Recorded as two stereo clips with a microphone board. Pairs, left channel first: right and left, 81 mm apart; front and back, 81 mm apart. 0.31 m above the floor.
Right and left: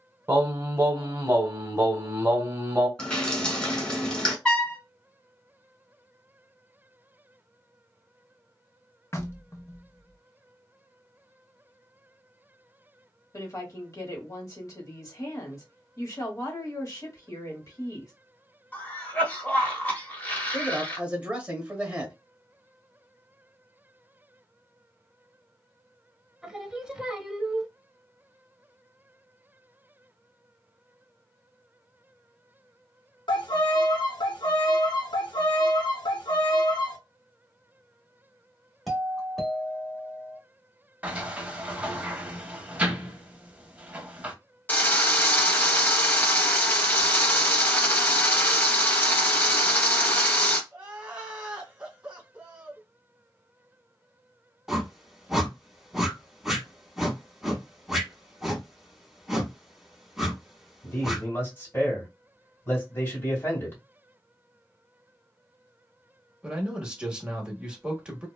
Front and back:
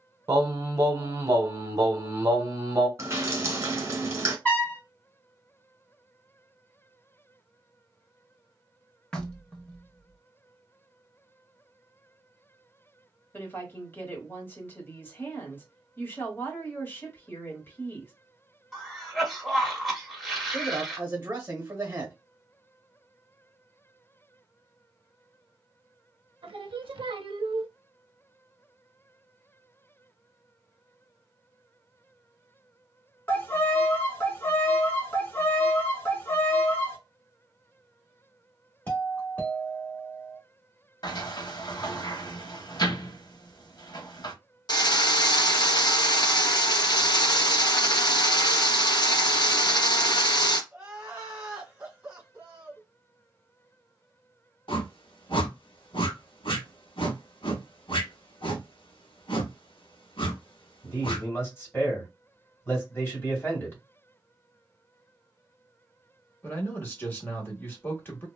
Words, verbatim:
Bom bom bom bom bom bom. But if I can get it once into these hands, you shall water your ship here in peace. Serve it up as a dressing for the head. These we must spare, lest they should be offended. But I noticed just now that you spoke to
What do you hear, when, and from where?
0.3 s singing: 145° left, 0.8 m
3.0 s dripping: 160° right, 1.2 m
4.5 s a trumpet: 30° right, 1.5 m
9.1 s knocking: 70° right, 0.6 m
13.3 s a woman speaking: 60° right, 1.2 m
18.7 s a cough: 85° right, 1.0 m
20.5 s a man speaking: 145° left, 0.9 m
26.4 s singing: 170° left, 0.6 m
33.3 s a violin: 65° right, 0.8 m
38.9 s a doorbell: straight ahead, 1.3 m
41.0 s a sliding door: 20° left, 0.6 m
44.7 s a drill: 25° right, 0.6 m
50.7 s crying: 130° left, 1.5 m
54.7 s a whoosh: 5° left, 0.8 m
60.8 s a man speaking: 40° right, 1.8 m
66.4 s a man speaking: 30° left, 1.0 m